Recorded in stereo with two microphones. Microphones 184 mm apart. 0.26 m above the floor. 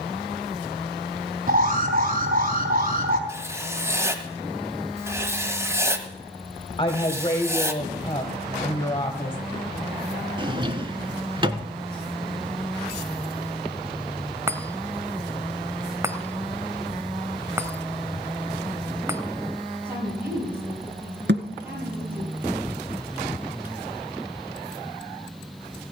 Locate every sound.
1.5 s an alarm: 50° right (ahead or behind), 3 m
3.3 s writing: 15° right (ahead or behind), 1.6 m
6.8 s a woman speaking: 30° left (ahead or behind), 1.2 m
10.4 s a drawer: 25° right (ahead or behind), 0.9 m
14.5 s a chime: 15° right (ahead or behind), 1.2 m
19.9 s a woman speaking: 10° right (ahead or behind), 8 m
21.3 s a thud: 75° right (ahead or behind), 1.7 m